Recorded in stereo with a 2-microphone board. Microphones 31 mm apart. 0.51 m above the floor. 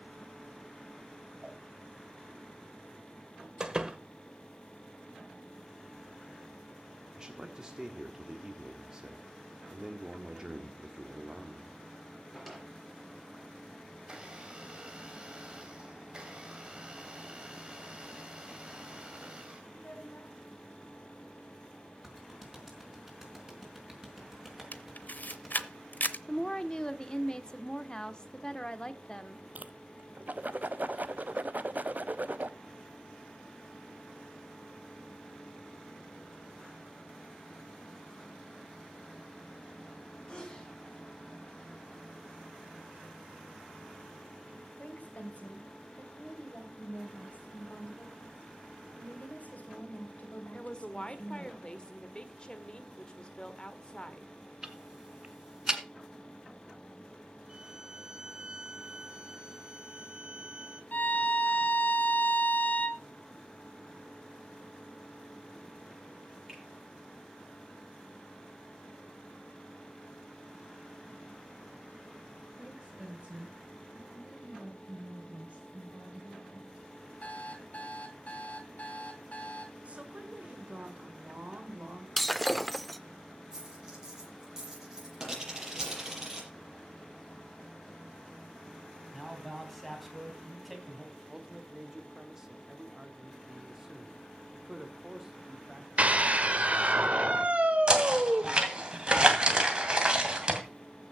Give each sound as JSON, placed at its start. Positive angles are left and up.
{"t": 1.4, "sound": "a cowbell", "side_deg": -20, "distance_m": 3.0}
{"t": 3.6, "sound": "a door slam", "side_deg": -25, "distance_m": 1.3}
{"t": 7.2, "sound": "a man speaking", "side_deg": -25, "distance_m": 1.4}
{"t": 12.3, "sound": "a drawer", "side_deg": 5, "distance_m": 3.5}
{"t": 14.0, "sound": "a blender", "side_deg": -30, "distance_m": 2.5}
{"t": 19.7, "sound": "a child speaking", "side_deg": 70, "distance_m": 3.0}
{"t": 22.0, "sound": "a clap", "side_deg": -5, "distance_m": 4.5}
{"t": 24.7, "sound": "a camera shutter", "side_deg": 75, "distance_m": 0.7}
{"t": 26.3, "sound": "a woman speaking", "side_deg": 25, "distance_m": 0.9}
{"t": 29.6, "sound": "a whoosh", "side_deg": -65, "distance_m": 0.6}
{"t": 40.3, "sound": "a sneeze", "side_deg": 25, "distance_m": 4.0}
{"t": 44.8, "sound": "a woman speaking", "side_deg": 55, "distance_m": 3.0}
{"t": 50.5, "sound": "a woman speaking", "side_deg": 30, "distance_m": 1.5}
{"t": 54.6, "sound": "ticking", "side_deg": -25, "distance_m": 1.6}
{"t": 57.5, "sound": "a violin", "side_deg": -35, "distance_m": 1.6}
{"t": 60.9, "sound": "a violin", "side_deg": 75, "distance_m": 1.1}
{"t": 66.5, "sound": "a finger snap", "side_deg": -10, "distance_m": 7.0}
{"t": 72.6, "sound": "a woman speaking", "side_deg": -45, "distance_m": 8.5}
{"t": 77.2, "sound": "an alarm clock", "side_deg": 50, "distance_m": 1.5}
{"t": 79.8, "sound": "a woman speaking", "side_deg": -45, "distance_m": 2.5}
{"t": 82.2, "sound": "breaking glass", "side_deg": 0, "distance_m": 0.6}
{"t": 83.5, "sound": "a dropped coin", "side_deg": -20, "distance_m": 7.0}
{"t": 89.1, "sound": "a man speaking", "side_deg": 0, "distance_m": 3.5}
{"t": 91.1, "sound": "a man speaking", "side_deg": -20, "distance_m": 1.0}
{"t": 96.0, "sound": "a scream", "side_deg": -50, "distance_m": 1.8}
{"t": 97.9, "sound": "knocking", "side_deg": -35, "distance_m": 2.0}